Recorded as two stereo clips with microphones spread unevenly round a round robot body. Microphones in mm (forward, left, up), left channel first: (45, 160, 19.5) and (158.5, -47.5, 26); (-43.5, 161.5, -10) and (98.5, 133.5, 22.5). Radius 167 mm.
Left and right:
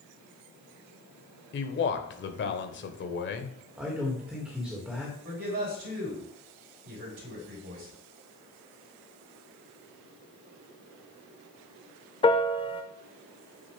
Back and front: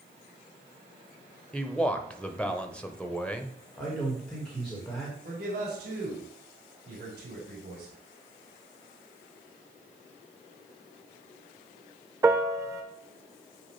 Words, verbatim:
He walked the balance of the way. I don't think he's a bad... Forgive us too, he heard two or three voices.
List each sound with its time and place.
1.5 s a man speaking: 95° left, 1.2 m
3.8 s a man speaking: 145° right, 1.4 m
5.2 s a man speaking: 55° right, 3.5 m
12.2 s a piano: 65° left, 1.2 m